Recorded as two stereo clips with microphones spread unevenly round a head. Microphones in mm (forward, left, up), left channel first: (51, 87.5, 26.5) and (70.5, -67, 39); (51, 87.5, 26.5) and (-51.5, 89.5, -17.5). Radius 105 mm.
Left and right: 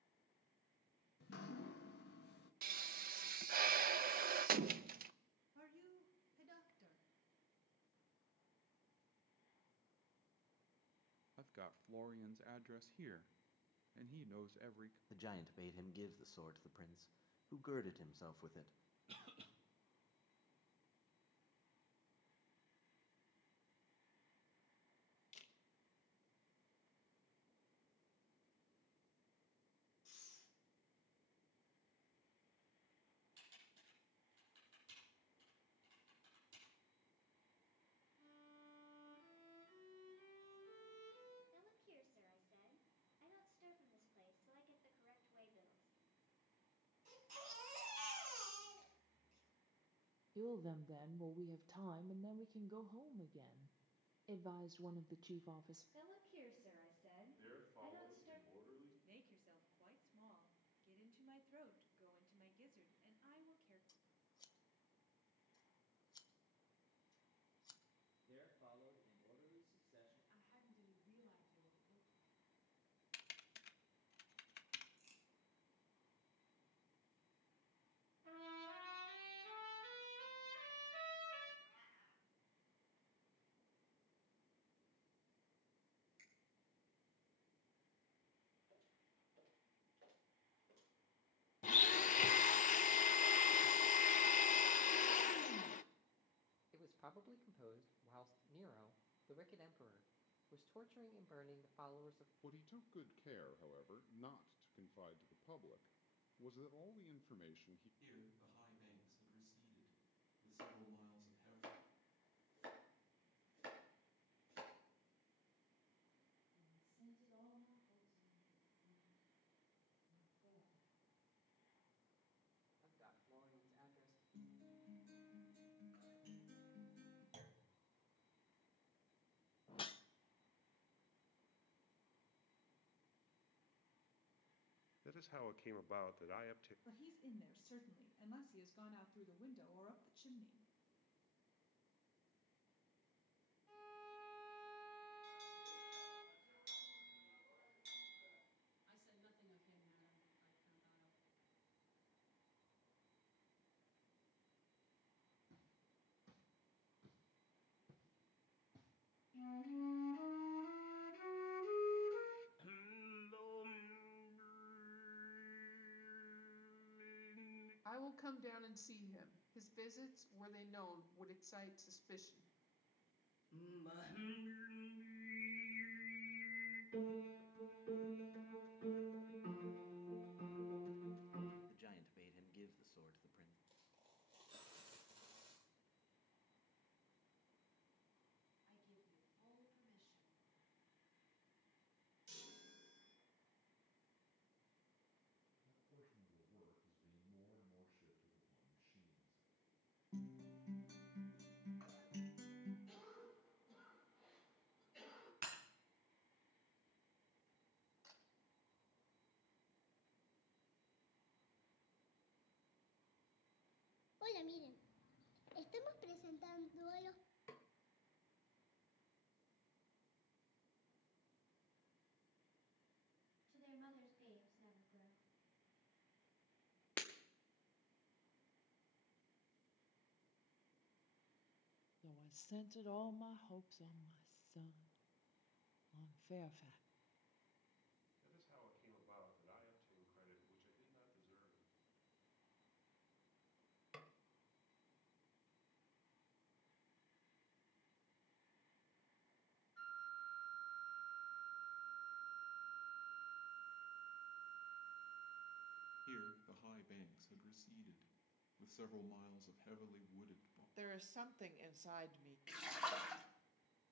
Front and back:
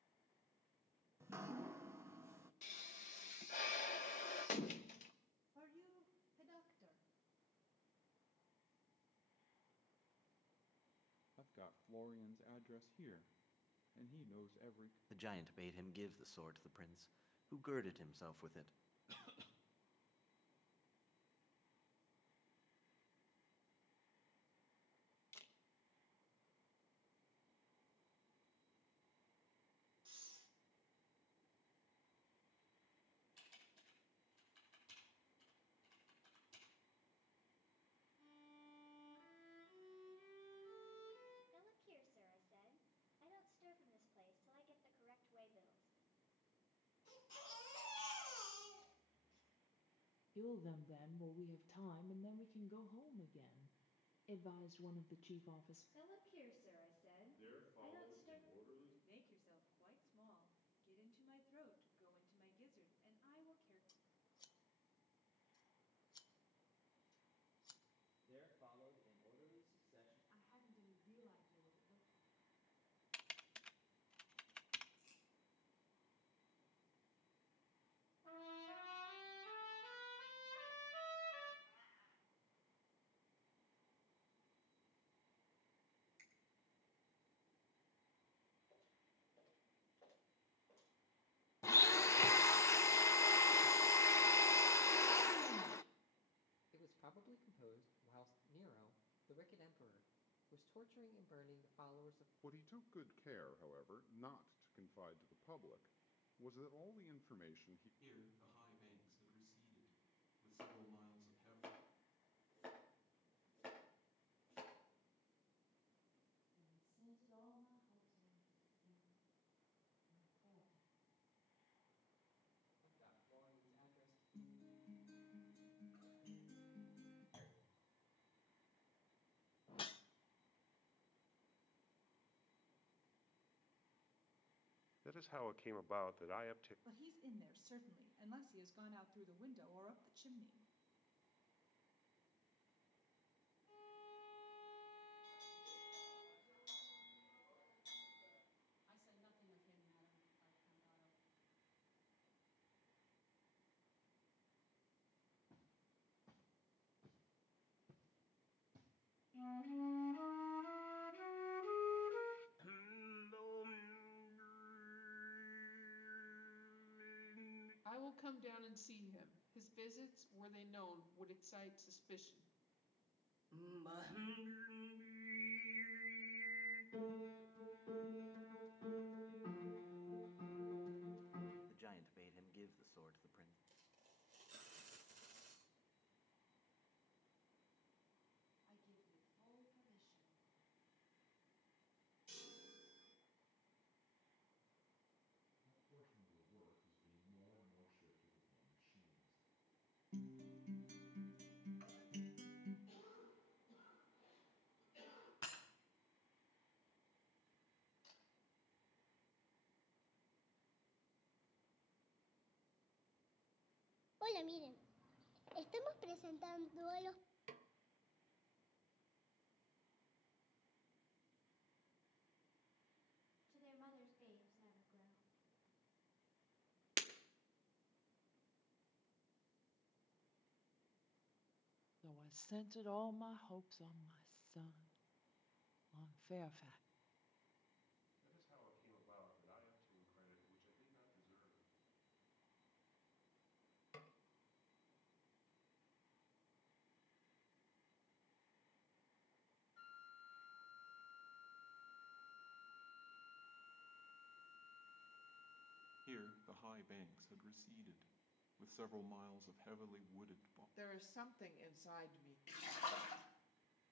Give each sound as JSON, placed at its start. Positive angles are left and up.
{"t": 1.2, "sound": "dripping", "azimuth_deg": 115, "distance_m": 0.8}
{"t": 2.6, "sound": "a pop", "azimuth_deg": -55, "distance_m": 0.5}
{"t": 5.5, "sound": "a woman speaking", "azimuth_deg": -120, "distance_m": 1.3}
{"t": 11.4, "sound": "a man speaking", "azimuth_deg": -60, "distance_m": 0.5}
{"t": 15.1, "sound": "a man speaking", "azimuth_deg": 135, "distance_m": 0.6}
{"t": 19.1, "sound": "a cough", "azimuth_deg": -135, "distance_m": 1.6}
{"t": 25.3, "sound": "a camera shutter", "azimuth_deg": 80, "distance_m": 1.1}
{"t": 30.1, "sound": "breathing", "azimuth_deg": 145, "distance_m": 1.9}
{"t": 33.4, "sound": "typing on a keyboard", "azimuth_deg": -115, "distance_m": 6.0}
{"t": 38.2, "sound": "a violin", "azimuth_deg": -115, "distance_m": 10.0}
{"t": 41.5, "sound": "a woman speaking", "azimuth_deg": -130, "distance_m": 2.5}
{"t": 47.0, "sound": "a baby crying", "azimuth_deg": -45, "distance_m": 5.0}
{"t": 50.4, "sound": "a woman speaking", "azimuth_deg": -25, "distance_m": 0.7}
{"t": 55.9, "sound": "a woman speaking", "azimuth_deg": -50, "distance_m": 2.5}
{"t": 57.4, "sound": "a man speaking", "azimuth_deg": -20, "distance_m": 5.0}
{"t": 59.0, "sound": "a woman speaking", "azimuth_deg": -50, "distance_m": 2.0}
{"t": 63.9, "sound": "scissors", "azimuth_deg": 30, "distance_m": 0.9}
{"t": 68.3, "sound": "a man speaking", "azimuth_deg": -110, "distance_m": 2.5}
{"t": 70.3, "sound": "a woman speaking", "azimuth_deg": -90, "distance_m": 7.0}
{"t": 73.1, "sound": "typing on a keyboard", "azimuth_deg": 80, "distance_m": 0.7}
{"t": 75.0, "sound": "a crack", "azimuth_deg": -35, "distance_m": 2.5}
{"t": 78.2, "sound": "a trumpet", "azimuth_deg": -75, "distance_m": 7.5}
{"t": 81.6, "sound": "a cat meowing", "azimuth_deg": -80, "distance_m": 5.0}
{"t": 86.2, "sound": "a finger snap", "azimuth_deg": -145, "distance_m": 3.0}
{"t": 88.7, "sound": "footsteps", "azimuth_deg": -65, "distance_m": 7.0}
{"t": 91.6, "sound": "a blender", "azimuth_deg": 75, "distance_m": 0.6}
{"t": 96.7, "sound": "a man speaking", "azimuth_deg": 5, "distance_m": 1.0}
{"t": 102.4, "sound": "a man speaking", "azimuth_deg": 85, "distance_m": 0.5}
{"t": 108.0, "sound": "a man speaking", "azimuth_deg": -105, "distance_m": 9.5}
{"t": 110.6, "sound": "chopping", "azimuth_deg": -85, "distance_m": 3.5}
{"t": 116.5, "sound": "a woman speaking", "azimuth_deg": -90, "distance_m": 7.5}
{"t": 122.8, "sound": "a man speaking", "azimuth_deg": -20, "distance_m": 4.0}
{"t": 124.3, "sound": "a guitar", "azimuth_deg": -85, "distance_m": 9.0}
{"t": 127.3, "sound": "a clunk", "azimuth_deg": -50, "distance_m": 1.4}
{"t": 129.7, "sound": "a whoosh", "azimuth_deg": 45, "distance_m": 0.8}
{"t": 135.1, "sound": "a man speaking", "azimuth_deg": 85, "distance_m": 0.6}
{"t": 136.8, "sound": "a woman speaking", "azimuth_deg": 155, "distance_m": 1.8}
{"t": 143.7, "sound": "a violin", "azimuth_deg": 5, "distance_m": 4.0}
{"t": 145.2, "sound": "a bell", "azimuth_deg": -75, "distance_m": 3.0}
{"t": 148.9, "sound": "a woman speaking", "azimuth_deg": -85, "distance_m": 5.5}
{"t": 155.5, "sound": "footsteps", "azimuth_deg": -75, "distance_m": 3.5}
{"t": 159.3, "sound": "a flute", "azimuth_deg": 75, "distance_m": 1.5}
{"t": 162.6, "sound": "singing", "azimuth_deg": 65, "distance_m": 0.9}
{"t": 167.8, "sound": "a woman speaking", "azimuth_deg": 30, "distance_m": 1.5}
{"t": 173.5, "sound": "singing", "azimuth_deg": 135, "distance_m": 2.0}
{"t": 176.9, "sound": "a piano", "azimuth_deg": -65, "distance_m": 7.5}
{"t": 181.7, "sound": "a man speaking", "azimuth_deg": 75, "distance_m": 1.0}
{"t": 183.7, "sound": "a dropped coin", "azimuth_deg": -150, "distance_m": 1.2}
{"t": 188.7, "sound": "a woman speaking", "azimuth_deg": -70, "distance_m": 8.0}
{"t": 192.3, "sound": "a chime", "azimuth_deg": -120, "distance_m": 3.5}
{"t": 195.6, "sound": "a man speaking", "azimuth_deg": -120, "distance_m": 6.5}
{"t": 200.1, "sound": "a guitar", "azimuth_deg": -155, "distance_m": 1.8}
{"t": 202.9, "sound": "a cough", "azimuth_deg": 10, "distance_m": 4.5}
{"t": 205.4, "sound": "breaking glass", "azimuth_deg": -65, "distance_m": 3.5}
{"t": 208.0, "sound": "a camera shutter", "azimuth_deg": -10, "distance_m": 4.0}
{"t": 214.2, "sound": "a child speaking", "azimuth_deg": 85, "distance_m": 0.6}
{"t": 217.5, "sound": "a snare drum", "azimuth_deg": 175, "distance_m": 0.5}
{"t": 223.5, "sound": "a woman speaking", "azimuth_deg": -95, "distance_m": 6.0}
{"t": 227.0, "sound": "breaking glass", "azimuth_deg": 180, "distance_m": 0.9}
{"t": 232.0, "sound": "a woman speaking", "azimuth_deg": 100, "distance_m": 0.5}
{"t": 238.2, "sound": "a man speaking", "azimuth_deg": -50, "distance_m": 5.5}
{"t": 243.9, "sound": "a snare drum", "azimuth_deg": 0, "distance_m": 1.0}
{"t": 249.8, "sound": "a flute", "azimuth_deg": 10, "distance_m": 2.5}
{"t": 256.1, "sound": "a man speaking", "azimuth_deg": 120, "distance_m": 1.1}
{"t": 260.8, "sound": "a woman speaking", "azimuth_deg": -40, "distance_m": 1.0}
{"t": 262.5, "sound": "a splash", "azimuth_deg": 5, "distance_m": 2.0}